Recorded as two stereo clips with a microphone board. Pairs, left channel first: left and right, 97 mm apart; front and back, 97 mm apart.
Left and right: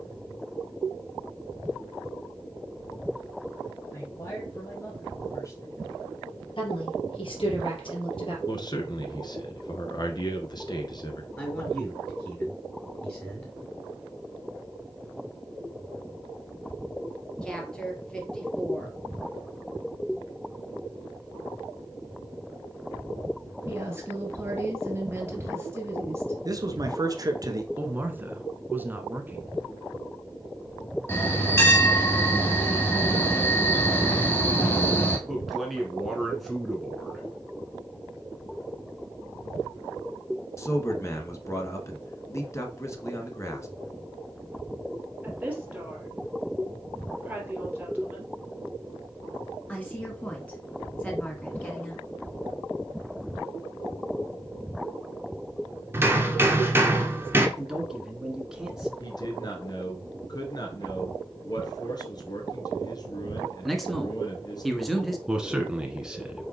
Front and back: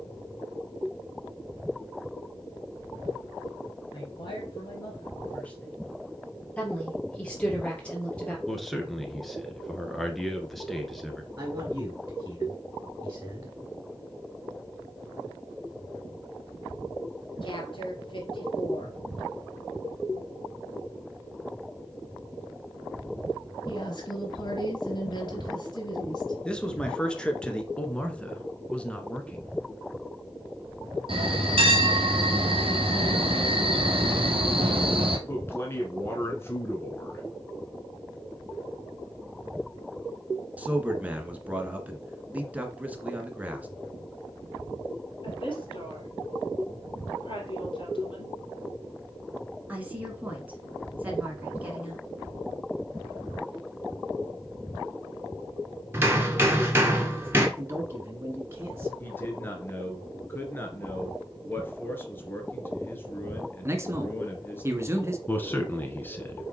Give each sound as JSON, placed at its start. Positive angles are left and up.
{"t": 3.9, "sound": "a man speaking", "azimuth_deg": 35, "distance_m": 2.5}
{"t": 6.6, "sound": "a woman speaking", "azimuth_deg": 75, "distance_m": 3.5}
{"t": 8.5, "sound": "a man speaking", "azimuth_deg": 90, "distance_m": 1.5}
{"t": 11.4, "sound": "a man speaking", "azimuth_deg": 140, "distance_m": 2.0}
{"t": 17.4, "sound": "a woman speaking", "azimuth_deg": 10, "distance_m": 2.5}
{"t": 23.7, "sound": "a woman speaking", "azimuth_deg": -30, "distance_m": 3.0}
{"t": 26.4, "sound": "a man speaking", "azimuth_deg": -75, "distance_m": 1.3}
{"t": 27.8, "sound": "a man speaking", "azimuth_deg": -60, "distance_m": 1.1}
{"t": 31.1, "sound": "a bell", "azimuth_deg": 155, "distance_m": 1.5}
{"t": 35.3, "sound": "a man speaking", "azimuth_deg": -5, "distance_m": 1.4}
{"t": 40.6, "sound": "a man speaking", "azimuth_deg": 120, "distance_m": 1.3}
{"t": 45.2, "sound": "a woman speaking", "azimuth_deg": -15, "distance_m": 3.0}
{"t": 49.7, "sound": "a woman speaking", "azimuth_deg": 135, "distance_m": 1.5}
{"t": 55.9, "sound": "hammering", "azimuth_deg": -135, "distance_m": 1.4}
{"t": 57.6, "sound": "a man speaking", "azimuth_deg": -170, "distance_m": 1.2}
{"t": 59.0, "sound": "a man speaking", "azimuth_deg": 65, "distance_m": 1.7}
{"t": 63.6, "sound": "a man speaking", "azimuth_deg": 180, "distance_m": 1.2}
{"t": 65.3, "sound": "a man speaking", "azimuth_deg": -20, "distance_m": 1.3}